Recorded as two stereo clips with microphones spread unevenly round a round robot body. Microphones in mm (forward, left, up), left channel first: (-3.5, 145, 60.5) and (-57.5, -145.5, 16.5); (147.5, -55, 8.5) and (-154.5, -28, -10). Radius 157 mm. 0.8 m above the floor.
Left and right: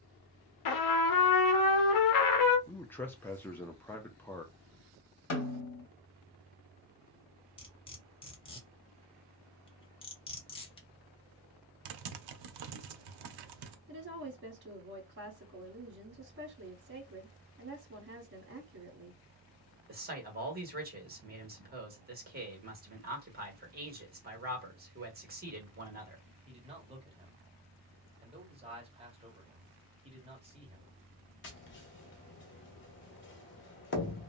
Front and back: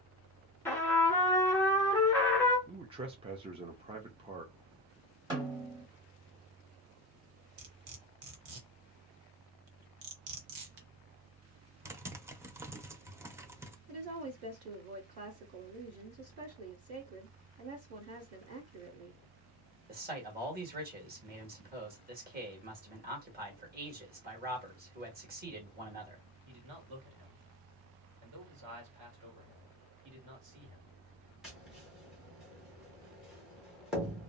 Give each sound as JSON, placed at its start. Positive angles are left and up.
{"t": 0.7, "sound": "a trumpet", "azimuth_deg": 80, "distance_m": 0.7}
{"t": 2.7, "sound": "a man speaking", "azimuth_deg": 175, "distance_m": 0.5}
{"t": 5.3, "sound": "a snare drum", "azimuth_deg": 100, "distance_m": 1.2}
{"t": 7.6, "sound": "cutlery clinking", "azimuth_deg": 155, "distance_m": 1.0}
{"t": 11.8, "sound": "typing on a keyboard", "azimuth_deg": -105, "distance_m": 0.5}
{"t": 13.9, "sound": "a woman speaking", "azimuth_deg": -150, "distance_m": 1.6}
{"t": 19.9, "sound": "a man speaking", "azimuth_deg": -140, "distance_m": 1.6}
{"t": 26.5, "sound": "a man speaking", "azimuth_deg": -165, "distance_m": 1.6}
{"t": 31.4, "sound": "tapping", "azimuth_deg": 95, "distance_m": 1.1}